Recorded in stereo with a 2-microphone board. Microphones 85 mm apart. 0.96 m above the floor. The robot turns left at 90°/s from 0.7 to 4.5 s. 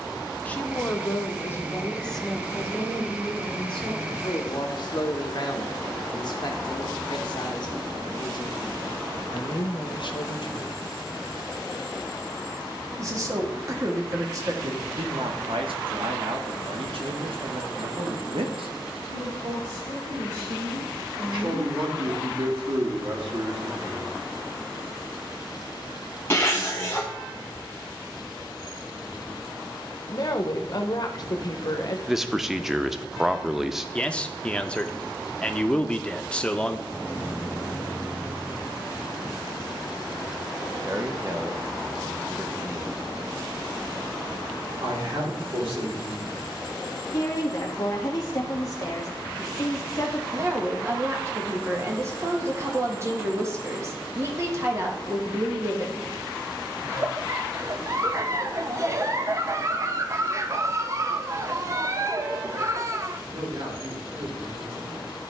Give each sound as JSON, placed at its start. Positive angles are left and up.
{"t": 0.5, "sound": "a woman speaking", "side_deg": 15, "distance_m": 0.8}
{"t": 2.5, "sound": "a woman speaking", "azimuth_deg": 120, "distance_m": 3.0}
{"t": 4.2, "sound": "a man speaking", "side_deg": 50, "distance_m": 1.2}
{"t": 9.3, "sound": "a man speaking", "side_deg": 65, "distance_m": 0.8}
{"t": 13.0, "sound": "a man speaking", "side_deg": -40, "distance_m": 1.4}
{"t": 15.0, "sound": "a man speaking", "side_deg": -80, "distance_m": 1.2}
{"t": 19.1, "sound": "a woman speaking", "side_deg": -55, "distance_m": 2.0}
{"t": 21.3, "sound": "a man speaking", "side_deg": -70, "distance_m": 2.0}
{"t": 26.3, "sound": "a zipper", "side_deg": 25, "distance_m": 2.0}
{"t": 30.1, "sound": "a woman speaking", "side_deg": 50, "distance_m": 0.9}
{"t": 32.1, "sound": "a man speaking", "side_deg": -5, "distance_m": 0.5}
{"t": 34.0, "sound": "a man speaking", "side_deg": 10, "distance_m": 0.6}
{"t": 36.9, "sound": "a microwave", "side_deg": -15, "distance_m": 0.8}
{"t": 40.9, "sound": "a man speaking", "side_deg": -35, "distance_m": 0.9}
{"t": 44.8, "sound": "a man speaking", "side_deg": -75, "distance_m": 4.0}
{"t": 47.1, "sound": "a woman speaking", "side_deg": 40, "distance_m": 1.8}
{"t": 50.3, "sound": "a woman speaking", "side_deg": -30, "distance_m": 1.4}
{"t": 56.8, "sound": "a giggle", "side_deg": -35, "distance_m": 0.5}
{"t": 63.3, "sound": "a man speaking", "side_deg": -75, "distance_m": 3.5}